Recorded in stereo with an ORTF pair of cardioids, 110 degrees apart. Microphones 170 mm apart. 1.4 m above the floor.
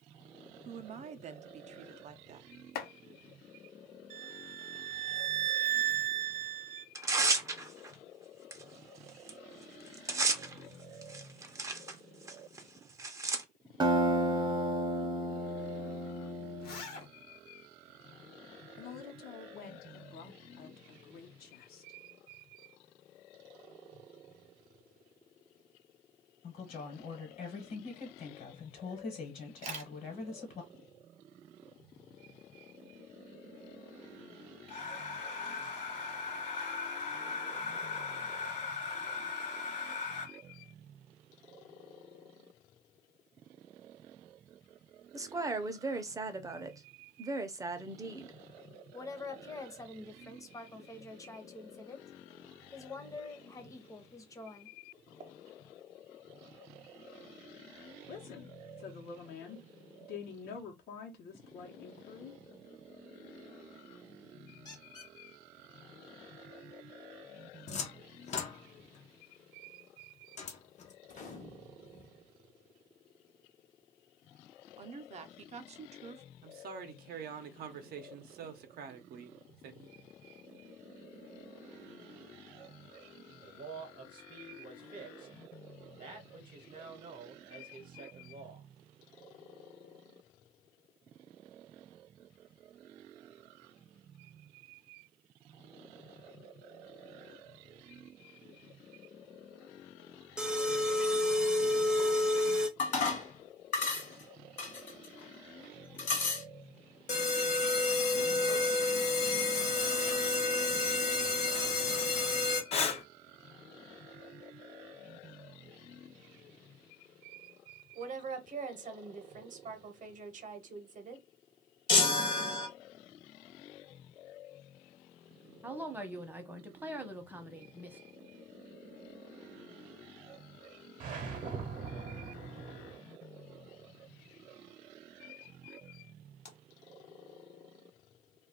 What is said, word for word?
Who am I then to be treated like that? And the little toad went and brought out a great chest. Uncle John ordered everything he could think of and told his agent to add whatever the supply... The squire was very sad about it. Very sad indeed. Whatever appearance of indifference Barkilphedro tried to exhibit, his wonder had equaled his joy. Listen, said the little man, deigning no reply to this polite inquiry. Under that, he got some truth. I'm sorry to carry on a conversation so Socratically, said he. The law of speed was fixed, that which is now known as his second law. Whatever appearance of indifference Barkilphedro tried to exhibit. How long are you and I going to play our little comedy, Miss?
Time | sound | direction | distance
0.7 | a woman speaking | 40° right | 0.5 m
2.8 | chopping | 65° left | 0.7 m
4.1 | a violin | 55° right | 0.8 m
7.0 | tearing paper | 20° right | 0.6 m
13.8 | a guitar | 30° right | 0.8 m
16.6 | a zipper | 70° left | 1.0 m
18.8 | a woman speaking | 65° left | 0.9 m
26.4 | a woman speaking | 55° left | 1.2 m
29.6 | a camera shutter | 45° right | 1.0 m
34.7 | breathing | 50° left | 1.4 m
45.1 | a woman speaking | 20° right | 0.6 m
48.9 | a woman speaking | 20° left | 0.8 m
55.2 | a pop | 45° right | 0.6 m
58.1 | a woman speaking | 65° left | 0.9 m
64.7 | a squeak | 25° left | 0.8 m
67.7 | a cupboard door | 45° left | 0.6 m
71.0 | a gunshot | 50° left | 0.8 m
74.8 | a woman speaking | 40° right | 0.6 m
76.4 | a man speaking | 65° right | 0.6 m
83.4 | a man speaking | 55° right | 0.9 m
100.4 | an alarm | 5° right | 0.7 m
102.8 | dishes clattering | 50° left | 1.5 m
107.1 | an alarm | 45° left | 1.0 m
112.7 | breathing | 35° left | 0.6 m
118.0 | a woman speaking | 50° right | 0.9 m
121.9 | a chime | 30° left | 0.9 m
125.6 | a woman speaking | 10° right | 0.8 m
131.0 | a whoosh | 50° right | 0.9 m
136.4 | a splash | 70° left | 0.9 m